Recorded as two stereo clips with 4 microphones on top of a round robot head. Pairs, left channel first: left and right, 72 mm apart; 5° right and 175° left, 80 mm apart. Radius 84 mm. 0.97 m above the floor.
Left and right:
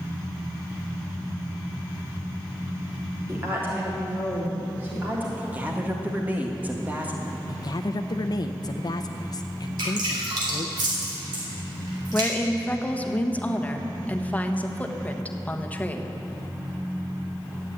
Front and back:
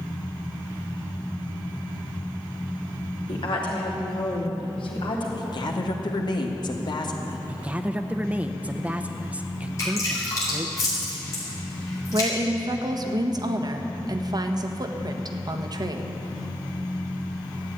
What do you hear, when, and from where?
3.3 s a woman speaking: 20° right, 3 m
5.4 s a woman speaking: 20° right, 1.7 m
7.5 s a woman speaking: 105° left, 0.7 m
9.8 s dripping: 60° right, 4 m
12.1 s a woman speaking: 160° left, 1.4 m